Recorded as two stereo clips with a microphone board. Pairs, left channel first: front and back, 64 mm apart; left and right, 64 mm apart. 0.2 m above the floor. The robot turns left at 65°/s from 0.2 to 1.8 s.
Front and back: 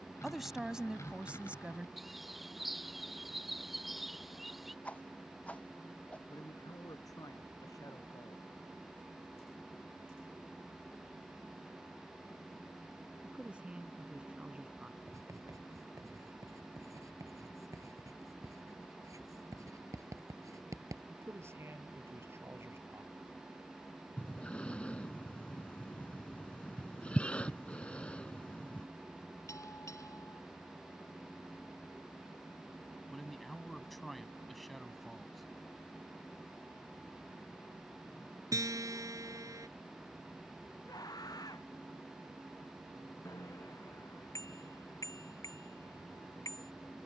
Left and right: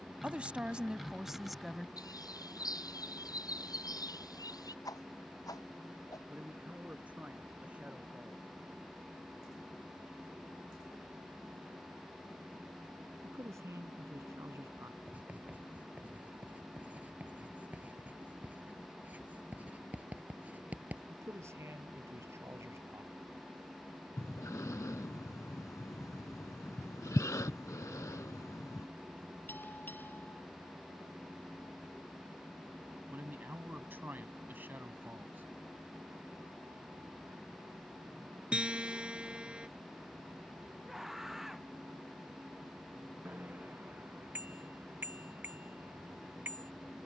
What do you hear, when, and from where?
0.2 s a woman speaking: 90° right; by 1.9 s 165° left
2.0 s a bird: 90° left
4.8 s a whoosh: 70° left
6.3 s a man speaking: 20° right
13.2 s a man speaking: 110° right
15.1 s writing: 155° right
21.1 s a man speaking: 135° right
24.2 s breathing: 70° left
29.5 s a bell: 30° left
33.1 s a man speaking: 90° right
38.5 s a guitar: 165° right
40.9 s a scream: 5° right
43.2 s a bicycle bell: 30° right